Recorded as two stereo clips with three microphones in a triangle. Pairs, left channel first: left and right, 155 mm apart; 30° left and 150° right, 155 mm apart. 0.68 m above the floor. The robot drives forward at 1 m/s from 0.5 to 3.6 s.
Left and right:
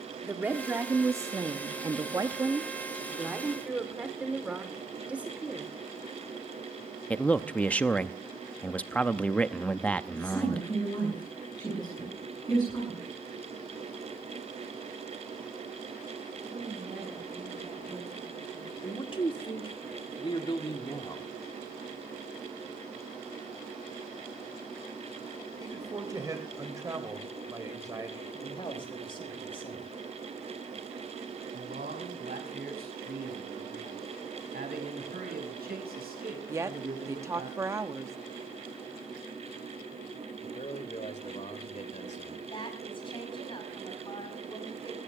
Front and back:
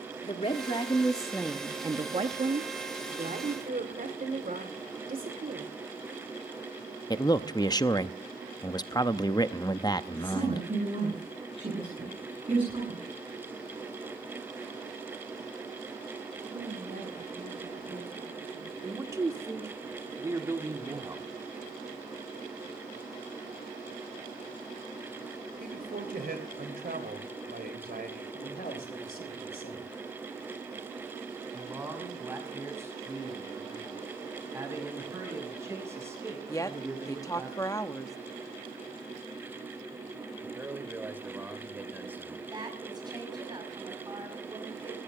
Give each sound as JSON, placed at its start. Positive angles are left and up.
{"t": 0.2, "sound": "a woman speaking", "azimuth_deg": -15, "distance_m": 1.4}
{"t": 7.1, "sound": "a man speaking", "azimuth_deg": 20, "distance_m": 0.6}
{"t": 10.1, "sound": "a woman speaking", "azimuth_deg": 155, "distance_m": 8.0}
{"t": 16.5, "sound": "a woman speaking", "azimuth_deg": -160, "distance_m": 9.5}
{"t": 18.8, "sound": "a man speaking", "azimuth_deg": 145, "distance_m": 1.7}
{"t": 25.6, "sound": "a man speaking", "azimuth_deg": -160, "distance_m": 3.0}
{"t": 28.3, "sound": "a man speaking", "azimuth_deg": 35, "distance_m": 3.5}
{"t": 31.5, "sound": "a man speaking", "azimuth_deg": -75, "distance_m": 6.0}
{"t": 36.5, "sound": "a woman speaking", "azimuth_deg": -30, "distance_m": 0.9}
{"t": 40.4, "sound": "a man speaking", "azimuth_deg": 135, "distance_m": 2.0}
{"t": 42.5, "sound": "a woman speaking", "azimuth_deg": 150, "distance_m": 6.0}